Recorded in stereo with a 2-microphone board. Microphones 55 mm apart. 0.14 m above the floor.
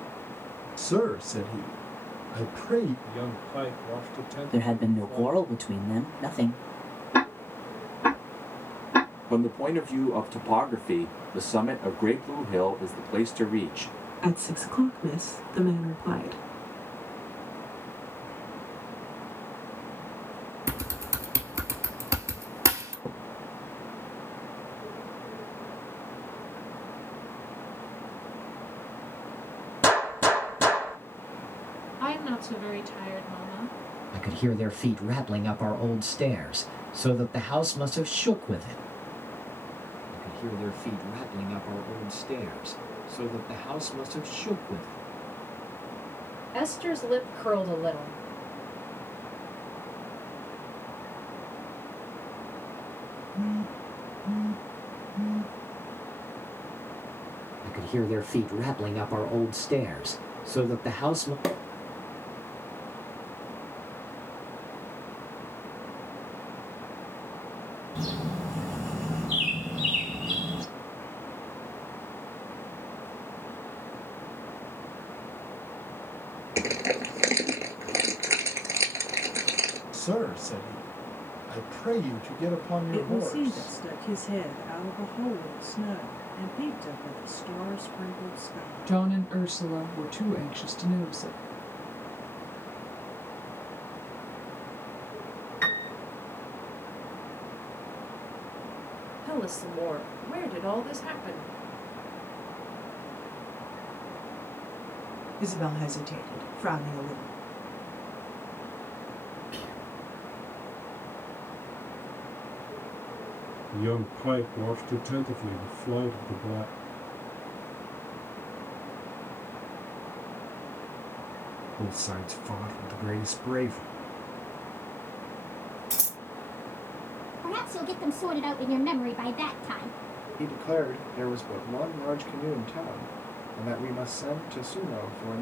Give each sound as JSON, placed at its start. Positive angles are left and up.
{"t": 0.8, "sound": "a man speaking", "side_deg": 25, "distance_m": 1.5}
{"t": 3.0, "sound": "a man speaking", "side_deg": -10, "distance_m": 1.7}
{"t": 4.5, "sound": "a man speaking", "side_deg": 25, "distance_m": 2.5}
{"t": 7.1, "sound": "ticking", "side_deg": 40, "distance_m": 2.0}
{"t": 9.3, "sound": "a man speaking", "side_deg": 25, "distance_m": 2.5}
{"t": 14.2, "sound": "a woman speaking", "side_deg": -30, "distance_m": 1.4}
{"t": 20.7, "sound": "typing on a keyboard", "side_deg": -65, "distance_m": 1.0}
{"t": 23.1, "sound": "a thud", "side_deg": 25, "distance_m": 1.7}
{"t": 29.8, "sound": "a gunshot", "side_deg": 35, "distance_m": 2.5}
{"t": 32.0, "sound": "a woman speaking", "side_deg": 20, "distance_m": 1.3}
{"t": 34.1, "sound": "a man speaking", "side_deg": -15, "distance_m": 1.9}
{"t": 40.1, "sound": "a man speaking", "side_deg": -20, "distance_m": 1.1}
{"t": 46.5, "sound": "a woman speaking", "side_deg": 25, "distance_m": 3.0}
{"t": 53.3, "sound": "a phone buzzing", "side_deg": 15, "distance_m": 1.8}
{"t": 57.6, "sound": "a man speaking", "side_deg": -10, "distance_m": 1.4}
{"t": 61.4, "sound": "a pop", "side_deg": 5, "distance_m": 0.7}
{"t": 68.0, "sound": "a bird", "side_deg": 0, "distance_m": 2.0}
{"t": 76.6, "sound": "crushing", "side_deg": -60, "distance_m": 1.0}
{"t": 79.9, "sound": "a man speaking", "side_deg": 15, "distance_m": 2.5}
{"t": 82.9, "sound": "a woman speaking", "side_deg": 30, "distance_m": 2.0}
{"t": 88.9, "sound": "a woman speaking", "side_deg": 20, "distance_m": 3.0}
{"t": 95.6, "sound": "a piano", "side_deg": 40, "distance_m": 1.0}
{"t": 99.2, "sound": "a woman speaking", "side_deg": 15, "distance_m": 1.5}
{"t": 105.4, "sound": "a woman speaking", "side_deg": 20, "distance_m": 1.2}
{"t": 109.5, "sound": "whispering", "side_deg": -25, "distance_m": 1.1}
{"t": 113.7, "sound": "a man speaking", "side_deg": -30, "distance_m": 1.5}
{"t": 121.8, "sound": "a man speaking", "side_deg": -25, "distance_m": 1.1}
{"t": 125.9, "sound": "scissors", "side_deg": 15, "distance_m": 3.5}
{"t": 127.4, "sound": "a woman speaking", "side_deg": 35, "distance_m": 2.5}
{"t": 130.4, "sound": "a man speaking", "side_deg": 25, "distance_m": 3.0}